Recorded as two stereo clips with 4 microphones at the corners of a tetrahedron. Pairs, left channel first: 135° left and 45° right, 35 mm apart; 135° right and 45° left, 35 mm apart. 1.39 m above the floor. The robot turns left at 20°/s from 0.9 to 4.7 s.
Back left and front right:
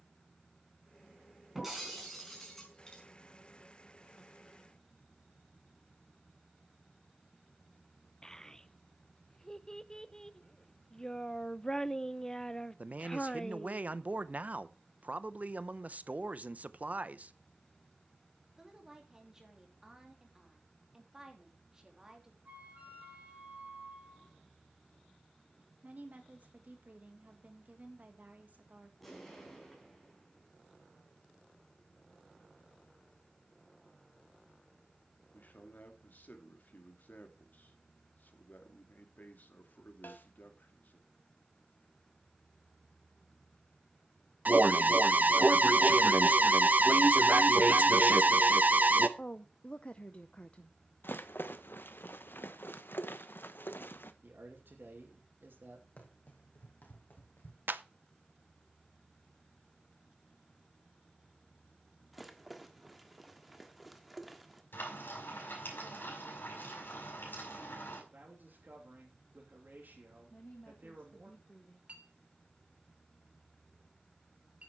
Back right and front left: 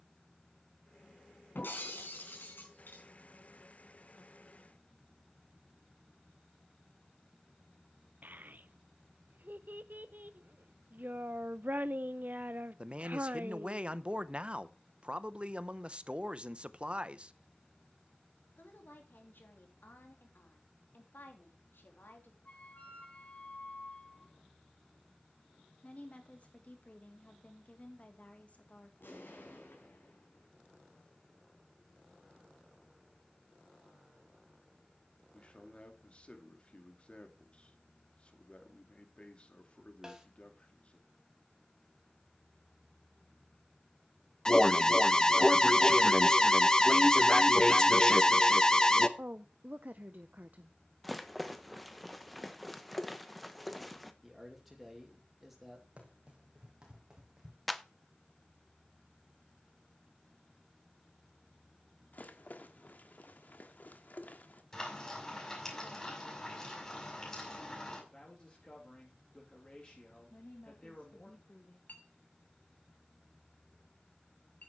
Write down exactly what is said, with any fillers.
You're running out of The man time. is hidden away on board now, probably among the stores and supplies. The little white hen journeyed on and on, and finally she arrived at... Many methods for deep breathing have been given by various authorities. We shall now consider a few examples, so that we may base our further deductions on. Warning, warning, warning, warning, please evacuate the ship. Oh, look at her, dear Carton. The art of today is that I was discovering with a ratio Many that they were more breathing.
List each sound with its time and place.
1.6 s breaking glass: 125° right, 4 m; by 3.0 s 155° right, 4 m
8.2 s a child speaking: 65° left, 0.5 m
12.8 s a man speaking: 5° right, 0.7 m
18.6 s a woman speaking: 115° right, 3 m
22.4 s a flute: 90° right, 3 m
25.8 s a woman speaking: 85° right, 2 m
29.0 s an explosion: 140° right, 4.5 m
35.3 s a man speaking: 170° left, 2.5 m
40.0 s a snare drum: 120° left, 1.8 m
44.5 s an alarm: 65° right, 0.7 m
49.2 s a woman speaking: 80° left, 0.6 m
51.0 s a rattle: 140° left, 1.0 m
54.2 s a man speaking: 40° right, 2.5 m
56.0 s running footsteps: 95° left, 3.5 m; by 57.6 s 125° left, 3.5 m
57.7 s a clap: 40° right, 0.6 m
62.1 s a rattle: 130° right, 1.2 m
64.7 s frying: 155° left, 5.5 m
68.1 s a man speaking: 70° right, 3 m
70.3 s a woman speaking: 170° right, 1.7 m
71.9 s a clink: 95° right, 3.5 m